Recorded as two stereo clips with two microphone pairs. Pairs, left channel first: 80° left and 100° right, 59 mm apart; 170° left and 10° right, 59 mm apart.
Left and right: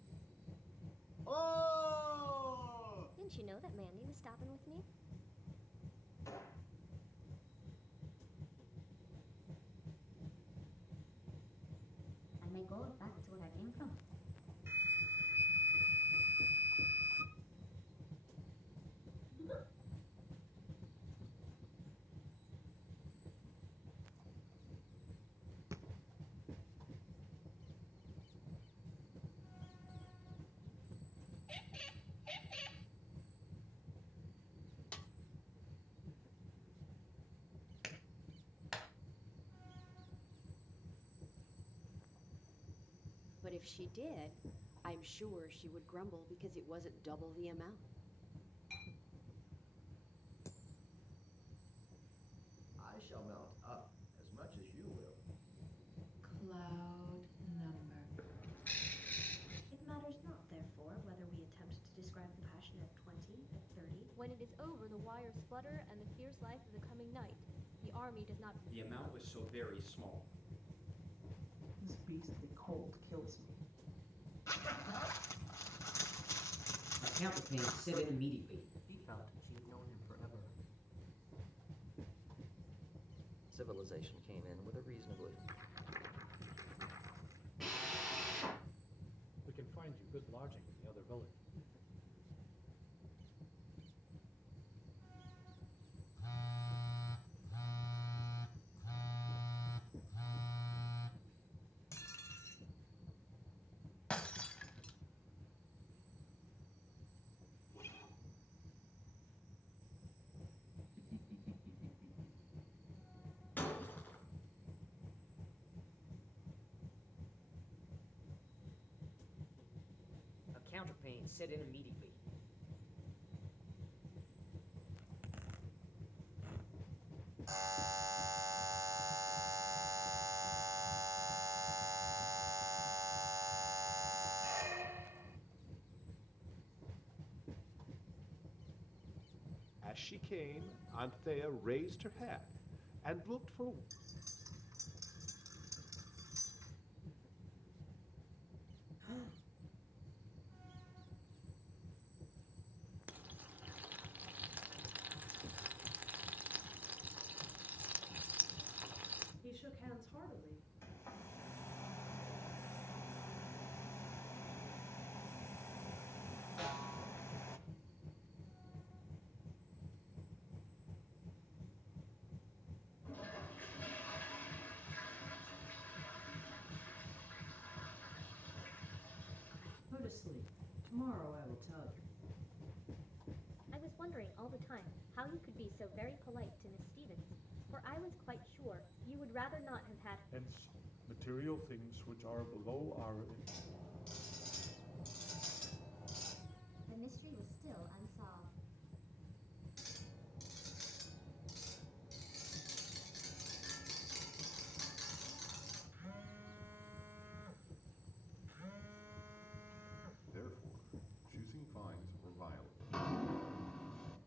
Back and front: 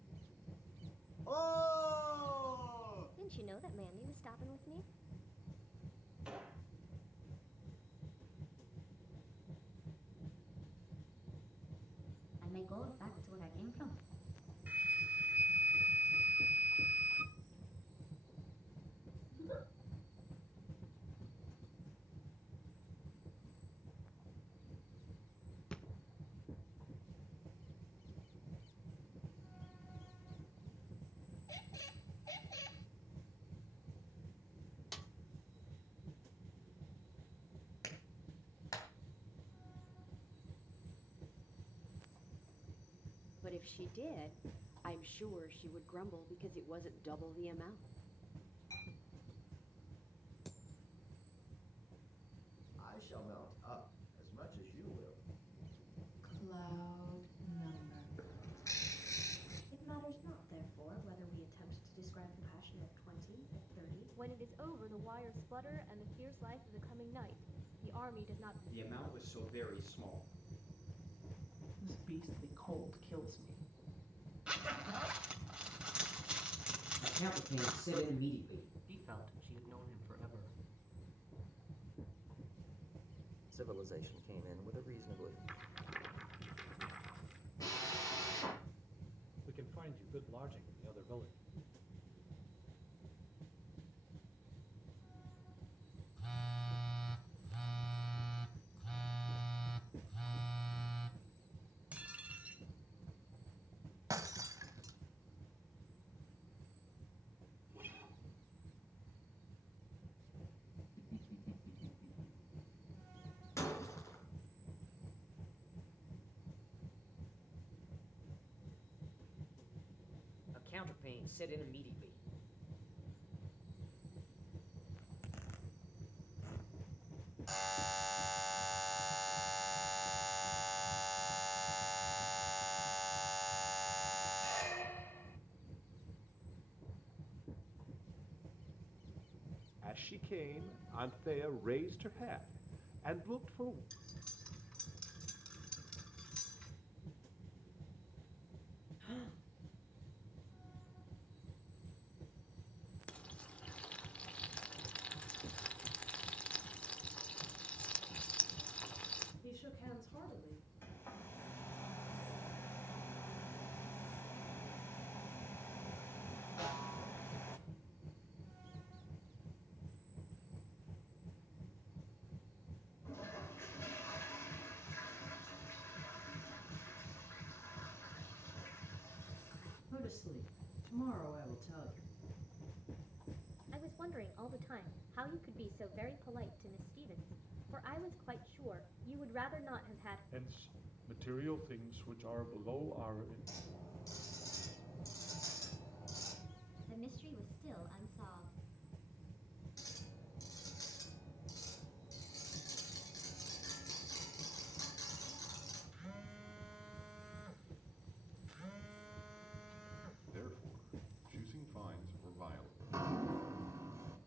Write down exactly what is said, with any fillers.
Oh! Didn't you know that Mandy was stopping with me? I may go back to where I came from. But if she did, I'm sure she would grumble because it wasn't double the amount. I shall mount up as much as you will. Cloud number. It matters not, therefore, whether we attempt to describe the passion at twenty, at thirty. When it is over, the wires splutter and the fierce life of the coming night. The army does not... The amount was so very small. This beastly cold kills me. The Count came said it immediately. She felt she had known him forever. Civilization came in with a reasonably... We can find you good lodging in the other village. Counterpane set in immediately. As she came, Anthea raised her head and looked for... He shook hands heartily. Go to sleep. Tomorrow I will tell you. I was wondering all the time how you could be so very polite to Miss Stevens, for I was quite sure you would rather not have had... Hence, material things which are below our... The mystery was still unsolved. Therefore, choosing vines or violets.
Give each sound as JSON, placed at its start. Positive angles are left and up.
{"t": 1.3, "sound": "a shout", "azimuth_deg": 140, "distance_m": 1.1}
{"t": 3.2, "sound": "a woman speaking", "azimuth_deg": -155, "distance_m": 0.7}
{"t": 6.2, "sound": "a gunshot", "azimuth_deg": 65, "distance_m": 2.0}
{"t": 12.4, "sound": "a woman speaking", "azimuth_deg": 105, "distance_m": 4.0}
{"t": 14.7, "sound": "a flute", "azimuth_deg": -65, "distance_m": 0.8}
{"t": 19.3, "sound": "a giggle", "azimuth_deg": 155, "distance_m": 10.0}
{"t": 25.7, "sound": "a thud", "azimuth_deg": -115, "distance_m": 0.7}
{"t": 31.5, "sound": "a squeak", "azimuth_deg": 155, "distance_m": 0.6}
{"t": 34.9, "sound": "a snare drum", "azimuth_deg": 85, "distance_m": 1.4}
{"t": 37.8, "sound": "a clap", "azimuth_deg": 175, "distance_m": 2.5}
{"t": 43.4, "sound": "a woman speaking", "azimuth_deg": -175, "distance_m": 1.2}
{"t": 48.7, "sound": "a clink", "azimuth_deg": 165, "distance_m": 8.5}
{"t": 50.5, "sound": "a dropped coin", "azimuth_deg": 80, "distance_m": 0.7}
{"t": 52.8, "sound": "a man speaking", "azimuth_deg": -165, "distance_m": 6.0}
{"t": 56.2, "sound": "a woman speaking", "azimuth_deg": -175, "distance_m": 4.5}
{"t": 58.2, "sound": "a bird", "azimuth_deg": 140, "distance_m": 2.5}
{"t": 59.7, "sound": "a woman speaking", "azimuth_deg": 170, "distance_m": 6.0}
{"t": 64.2, "sound": "a woman speaking", "azimuth_deg": -40, "distance_m": 1.7}
{"t": 68.7, "sound": "a man speaking", "azimuth_deg": 160, "distance_m": 6.0}
{"t": 71.8, "sound": "a woman speaking", "azimuth_deg": -110, "distance_m": 3.5}
{"t": 74.5, "sound": "a zipper", "azimuth_deg": 60, "distance_m": 3.0}
{"t": 77.0, "sound": "a man speaking", "azimuth_deg": 165, "distance_m": 4.5}
{"t": 78.9, "sound": "a man speaking", "azimuth_deg": 55, "distance_m": 3.5}
{"t": 83.5, "sound": "a man speaking", "azimuth_deg": -35, "distance_m": 1.8}
{"t": 85.5, "sound": "a rattle", "azimuth_deg": -95, "distance_m": 3.0}
{"t": 87.6, "sound": "a drill", "azimuth_deg": 170, "distance_m": 9.0}
{"t": 89.5, "sound": "a man speaking", "azimuth_deg": 55, "distance_m": 1.8}
{"t": 96.2, "sound": "a phone buzzing", "azimuth_deg": 85, "distance_m": 1.9}
{"t": 101.9, "sound": "dishes clattering", "azimuth_deg": 55, "distance_m": 1.2}
{"t": 104.1, "sound": "breaking glass", "azimuth_deg": 10, "distance_m": 1.3}
{"t": 107.7, "sound": "a guitar", "azimuth_deg": 45, "distance_m": 3.5}
{"t": 111.0, "sound": "laughter", "azimuth_deg": -170, "distance_m": 8.5}
{"t": 113.6, "sound": "breaking glass", "azimuth_deg": 135, "distance_m": 3.5}
{"t": 120.5, "sound": "a man speaking", "azimuth_deg": 120, "distance_m": 2.0}
{"t": 125.0, "sound": "a zipper", "azimuth_deg": -150, "distance_m": 2.5}
{"t": 127.5, "sound": "a buzzer", "azimuth_deg": -100, "distance_m": 0.7}
{"t": 134.4, "sound": "a squeak", "azimuth_deg": -140, "distance_m": 1.3}
{"t": 139.8, "sound": "a man speaking", "azimuth_deg": -15, "distance_m": 0.9}
{"t": 143.9, "sound": "cutlery clinking", "azimuth_deg": -110, "distance_m": 3.0}
{"t": 149.0, "sound": "a gasp", "azimuth_deg": -120, "distance_m": 4.0}
{"t": 153.1, "sound": "frying", "azimuth_deg": -130, "distance_m": 0.8}
{"t": 159.4, "sound": "a woman speaking", "azimuth_deg": 180, "distance_m": 9.0}
{"t": 160.8, "sound": "a hair dryer", "azimuth_deg": 120, "distance_m": 1.5}
{"t": 166.6, "sound": "a snare drum", "azimuth_deg": 165, "distance_m": 8.0}
{"t": 173.1, "sound": "a toilet flushing", "azimuth_deg": 135, "distance_m": 1.5}
{"t": 179.9, "sound": "a woman speaking", "azimuth_deg": -155, "distance_m": 5.5}
{"t": 183.7, "sound": "a woman speaking", "azimuth_deg": 40, "distance_m": 1.0}
{"t": 190.3, "sound": "a man speaking", "azimuth_deg": 50, "distance_m": 2.5}
{"t": 193.5, "sound": "a clink", "azimuth_deg": 155, "distance_m": 7.5}
{"t": 196.9, "sound": "a woman speaking", "azimuth_deg": -120, "distance_m": 4.5}
{"t": 199.8, "sound": "a clink", "azimuth_deg": 165, "distance_m": 6.0}
{"t": 205.9, "sound": "a phone buzzing", "azimuth_deg": -80, "distance_m": 1.2}
{"t": 210.3, "sound": "a man speaking", "azimuth_deg": 55, "distance_m": 3.5}
{"t": 212.8, "sound": "dripping", "azimuth_deg": 5, "distance_m": 2.0}